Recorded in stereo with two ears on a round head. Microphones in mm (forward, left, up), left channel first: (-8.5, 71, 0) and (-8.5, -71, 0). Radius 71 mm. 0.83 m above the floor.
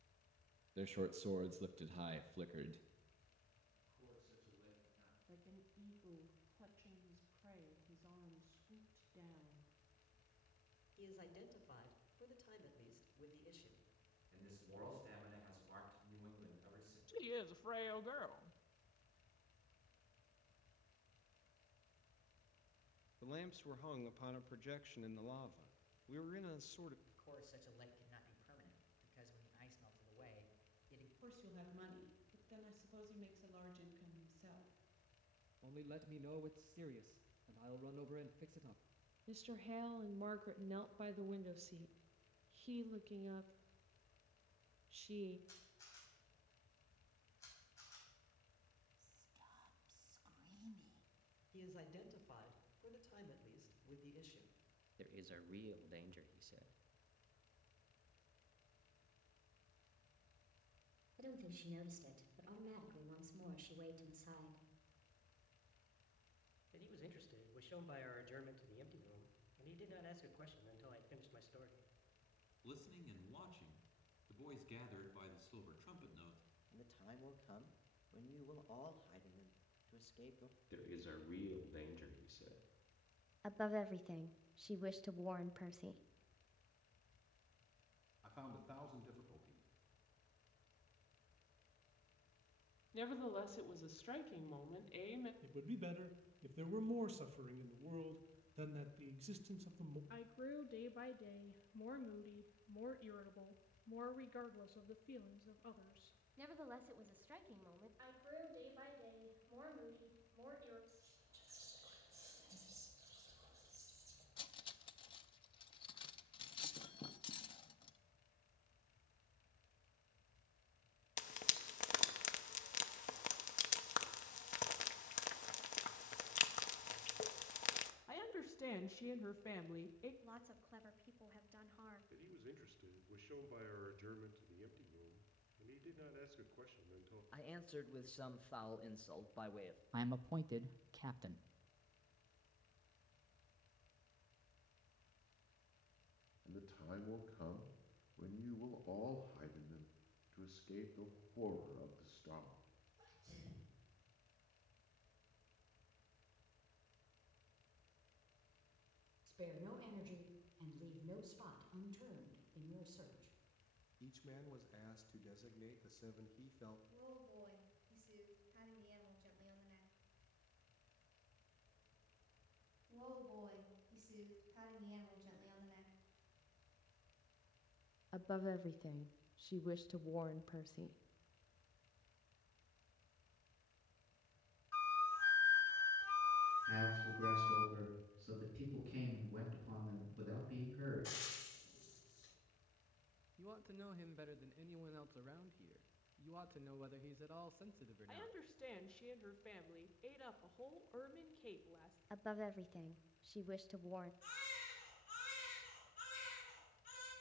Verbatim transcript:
Their short swords lifted high flickered. Towards such a length now. Like an eagle clutching his prey, his arms swooped down. He is identified, for the time at least, with the issue. And this moral stamina has marked New England ever since. She is a frail girl. The lamps were hung upon a projection in the lava. We were in a sort of... Of course, such a light cannot be permanent, because when the ice melted away, it... Of course you'll have money, but then I suppose he makes a large income himself. Only let me know it's serious, and I'll run over and fix it up. Mister Hale and Margaret knelt by the window seat, he looking up, she... Stop screaming. He is identified, for the time at least, with the issue. There is a real danger, he said. I don't think she noticed it, but automatically once more she waved him aside. That he was interested was shown by our adjournment to the empty room, and he did not ask a question until I had finished my story. Listening and watching, the boys gathered by the silver trumpet note. And the time will come when you will all hide in them to escape your... There is a real danger, he said. Above everything, she wished to warn Percy. I found a thousand difficulties. Nevertheless, it was a striking moment, aim at... It would be better if there were more suffering in the world than that the existence of the mo... I grew day by day more moody, more irritable, more regardless of the feelings of others. Nevertheless, it was a striking moment. I grew day by day more moody, more irritable... I understand she and her family... It... Lots of clever people have done harm. That he was interested was shown by our adjournment to the empty room, and he did not ask a question until... I answered with some foul insult by way of... I am appointed captain. And the time will come when you will all hide in them to escape the horror of the storm. Spare no energy and leave no spot unturned in your search. Each man was asked to designate the seven he felt... Oh boy, he soothed, patting the animal gently on the neck. Whoa boy, he soothed, patting the animal gently on the neck. Above everything, she wished to warn Percy. Paths were grassed over, so that people came and went upon them without being heard. You ought to know him better than anyone else around here. You ought to know whether he's at all sensitive or not. I understand she and her family ate up a whole ermine cape last... Above everything, she wished to warn...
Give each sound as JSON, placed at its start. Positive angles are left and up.
{"t": 0.8, "sound": "a man speaking", "side_deg": -40, "distance_m": 0.6}
{"t": 3.7, "sound": "a man speaking", "side_deg": -30, "distance_m": 8.5}
{"t": 5.3, "sound": "a woman speaking", "side_deg": -15, "distance_m": 1.5}
{"t": 11.0, "sound": "a man speaking", "side_deg": 55, "distance_m": 2.5}
{"t": 14.3, "sound": "a man speaking", "side_deg": -60, "distance_m": 9.0}
{"t": 17.1, "sound": "a woman speaking", "side_deg": 25, "distance_m": 0.5}
{"t": 23.2, "sound": "a man speaking", "side_deg": 50, "distance_m": 0.5}
{"t": 27.1, "sound": "a man speaking", "side_deg": 50, "distance_m": 2.0}
{"t": 31.2, "sound": "a woman speaking", "side_deg": -45, "distance_m": 3.5}
{"t": 35.6, "sound": "a man speaking", "side_deg": -50, "distance_m": 0.6}
{"t": 39.3, "sound": "a woman speaking", "side_deg": -40, "distance_m": 0.9}
{"t": 45.5, "sound": "a camera shutter", "side_deg": 20, "distance_m": 6.5}
{"t": 49.0, "sound": "whispering", "side_deg": -25, "distance_m": 1.4}
{"t": 51.5, "sound": "a man speaking", "side_deg": 55, "distance_m": 2.5}
{"t": 55.0, "sound": "a man speaking", "side_deg": -60, "distance_m": 0.8}
{"t": 61.2, "sound": "a woman speaking", "side_deg": -60, "distance_m": 2.5}
{"t": 66.7, "sound": "a man speaking", "side_deg": 70, "distance_m": 2.0}
{"t": 72.6, "sound": "a man speaking", "side_deg": 40, "distance_m": 2.5}
{"t": 76.7, "sound": "a man speaking", "side_deg": 40, "distance_m": 1.2}
{"t": 80.7, "sound": "a man speaking", "side_deg": 70, "distance_m": 2.0}
{"t": 83.4, "sound": "a woman speaking", "side_deg": -5, "distance_m": 0.7}
{"t": 88.2, "sound": "a man speaking", "side_deg": -5, "distance_m": 1.9}
{"t": 92.9, "sound": "a woman speaking", "side_deg": 40, "distance_m": 1.6}
{"t": 95.4, "sound": "a man speaking", "side_deg": -40, "distance_m": 1.3}
{"t": 100.1, "sound": "a woman speaking", "side_deg": 60, "distance_m": 0.8}
{"t": 106.4, "sound": "a woman speaking", "side_deg": -10, "distance_m": 1.3}
{"t": 108.0, "sound": "a woman speaking", "side_deg": -20, "distance_m": 4.0}
{"t": 110.9, "sound": "whispering", "side_deg": -20, "distance_m": 4.5}
{"t": 114.4, "sound": "cutlery clinking", "side_deg": 35, "distance_m": 0.6}
{"t": 121.2, "sound": "frying", "side_deg": 50, "distance_m": 0.8}
{"t": 128.1, "sound": "a woman speaking", "side_deg": 20, "distance_m": 0.9}
{"t": 130.2, "sound": "a woman speaking", "side_deg": -10, "distance_m": 1.2}
{"t": 132.1, "sound": "a man speaking", "side_deg": -75, "distance_m": 1.7}
{"t": 137.3, "sound": "a man speaking", "side_deg": 10, "distance_m": 0.9}
{"t": 139.9, "sound": "a man speaking", "side_deg": -25, "distance_m": 0.5}
{"t": 146.4, "sound": "a man speaking", "side_deg": 65, "distance_m": 1.2}
{"t": 153.0, "sound": "a sneeze", "side_deg": -25, "distance_m": 3.5}
{"t": 159.3, "sound": "a woman speaking", "side_deg": -30, "distance_m": 3.5}
{"t": 164.0, "sound": "a man speaking", "side_deg": 25, "distance_m": 1.1}
{"t": 166.9, "sound": "a woman speaking", "side_deg": -60, "distance_m": 3.5}
{"t": 172.9, "sound": "a woman speaking", "side_deg": -25, "distance_m": 5.5}
{"t": 178.1, "sound": "a woman speaking", "side_deg": 25, "distance_m": 0.5}
{"t": 184.7, "sound": "a flute", "side_deg": 15, "distance_m": 0.6}
{"t": 186.7, "sound": "a man speaking", "side_deg": -45, "distance_m": 8.0}
{"t": 191.0, "sound": "frying", "side_deg": 85, "distance_m": 2.5}
{"t": 193.4, "sound": "a man speaking", "side_deg": -15, "distance_m": 0.6}
{"t": 198.1, "sound": "a woman speaking", "side_deg": 5, "distance_m": 1.2}
{"t": 202.1, "sound": "a woman speaking", "side_deg": 0, "distance_m": 0.5}
{"t": 204.2, "sound": "a baby crying", "side_deg": 55, "distance_m": 8.0}